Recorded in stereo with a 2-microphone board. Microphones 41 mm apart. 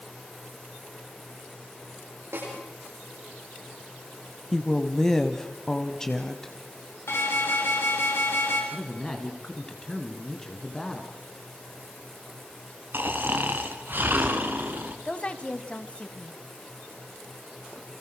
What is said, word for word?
He will live, O Jed. Other than that, he couldn't determine the nature of the battle. Those ideas don't suit me.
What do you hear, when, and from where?
2.3 s a snare drum: 75° right (ahead or behind), 10 m
4.5 s a woman speaking: 15° left (ahead or behind), 1.2 m
7.1 s an alarm: 80° left, 5.5 m
8.7 s a man speaking: 15° left (ahead or behind), 3 m
12.9 s snoring: 55° right (ahead or behind), 2 m
15.1 s a woman speaking: 30° left (ahead or behind), 1.5 m